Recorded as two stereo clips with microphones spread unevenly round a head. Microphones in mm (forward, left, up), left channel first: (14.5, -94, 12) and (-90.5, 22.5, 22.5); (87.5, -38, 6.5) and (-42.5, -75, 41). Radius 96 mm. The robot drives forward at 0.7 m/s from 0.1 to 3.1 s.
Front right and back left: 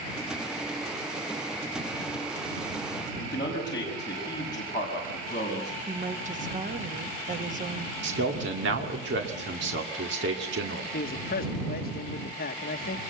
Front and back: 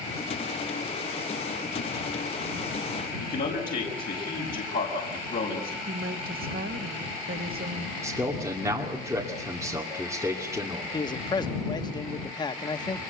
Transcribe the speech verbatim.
He can undertake to heave Jakarta from thrones. He might discard it at his own... Skelton now addressed himself to the States General. He was a president, right? He didn't attack. And I think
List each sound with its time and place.
3.2 s a man speaking: 25° left, 6.5 m
5.9 s a woman speaking: 165° left, 1.6 m
8.0 s a man speaking: 120° left, 2 m
10.9 s a man speaking: 30° right, 1.1 m